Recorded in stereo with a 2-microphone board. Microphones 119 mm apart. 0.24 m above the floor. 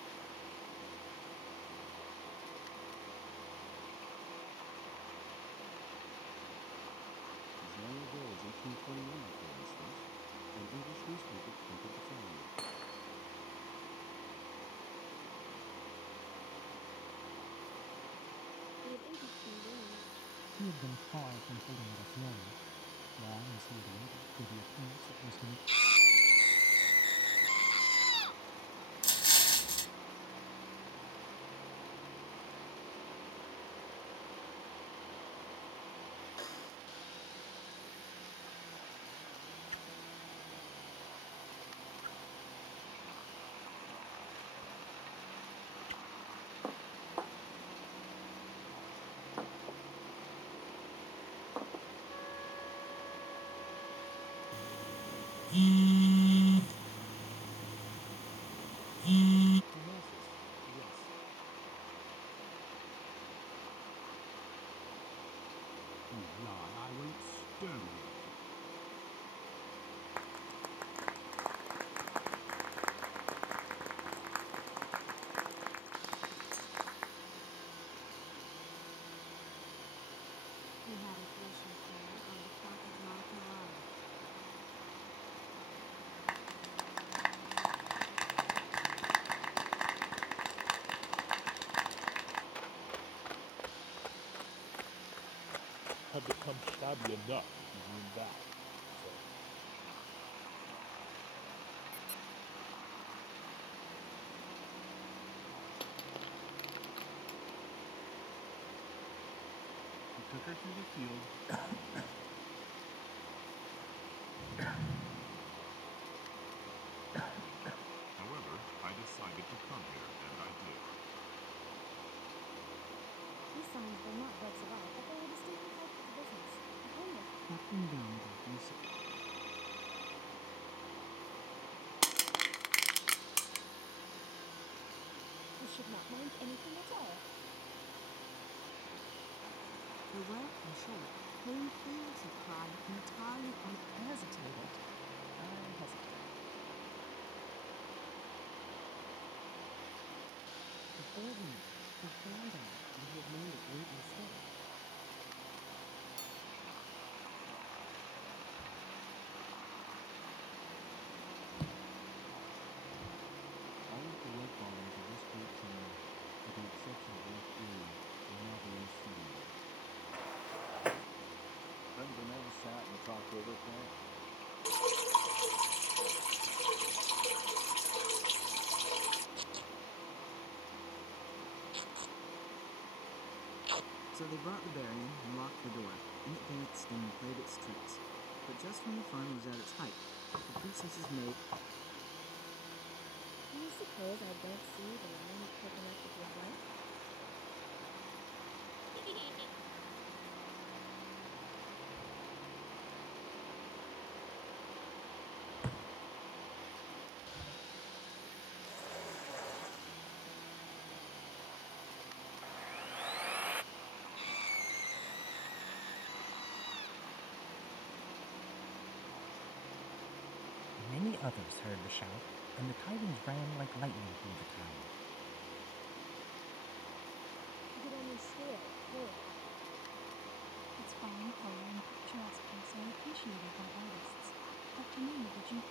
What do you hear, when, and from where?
7.6 s a man speaking: 5° left (ahead or behind)
12.6 s hammering: 5° left (ahead or behind)
18.8 s a woman speaking: 80° right
20.6 s a man speaking: 40° left (ahead or behind)
25.7 s a scream: 55° left (ahead or behind)
29.0 s an explosion: 40° left (ahead or behind)
36.4 s a snare drum: 30° left (ahead or behind)
39.7 s a whoosh: 65° right (ahead or behind)
46.6 s dishes clattering: 15° right (ahead or behind)
52.1 s a flute: 30° left (ahead or behind)
54.5 s a phone buzzing: 65° left (ahead or behind)
59.7 s a man speaking: 70° left (ahead or behind)
66.1 s a man speaking: 15° left (ahead or behind)
70.2 s a clap: 15° right (ahead or behind)
76.5 s cutlery clinking: 15° right (ahead or behind)
80.9 s a woman speaking: 30° left (ahead or behind)
86.3 s a clap: 10° right (ahead or behind)
92.5 s running footsteps: 10° left (ahead or behind); by 97.1 s 20° left (ahead or behind)
96.1 s a man speaking: 70° right (ahead or behind)
101.9 s a squeak: 75° left (ahead or behind)
105.8 s crushing: 45° left (ahead or behind)
110.2 s a man speaking: 10° left (ahead or behind)
111.5 s a cough: 5° left (ahead or behind)
118.2 s a man speaking: 20° right (ahead or behind)
123.5 s a woman speaking: 45° right (ahead or behind)
127.5 s a man speaking: 25° right (ahead or behind)
128.8 s a phone ringing: 60° left (ahead or behind)
132.0 s crushing: centre (ahead or behind)
135.6 s a woman speaking: 75° right (ahead or behind)
140.1 s a woman speaking: 30° left (ahead or behind)
143.9 s a woman speaking: 40° right (ahead or behind)
150.9 s a woman speaking: 60° right (ahead or behind)
156.2 s a chime: 35° right (ahead or behind)
158.6 s a thud: 50° left (ahead or behind)
163.9 s a man speaking: 45° right (ahead or behind)
170.1 s a sliding door: 10° right (ahead or behind)
172.0 s a man speaking: 15° left (ahead or behind)
174.7 s dripping: 55° left (ahead or behind)
179.4 s tearing paper: 45° right (ahead or behind)
184.1 s a man speaking: 25° left (ahead or behind)
190.3 s knocking: 50° right (ahead or behind)
193.5 s a woman speaking: 45° left (ahead or behind)
198.9 s a giggle: 40° right (ahead or behind)
202.0 s a thud: 20° left (ahead or behind)
208.6 s a sliding door: 20° left (ahead or behind)
212.4 s sawing: 15° right (ahead or behind)
214.2 s a scream: 55° left (ahead or behind)
220.8 s a man speaking: 15° left (ahead or behind)
227.8 s a woman speaking: 25° right (ahead or behind)
230.8 s a woman speaking: 45° right (ahead or behind)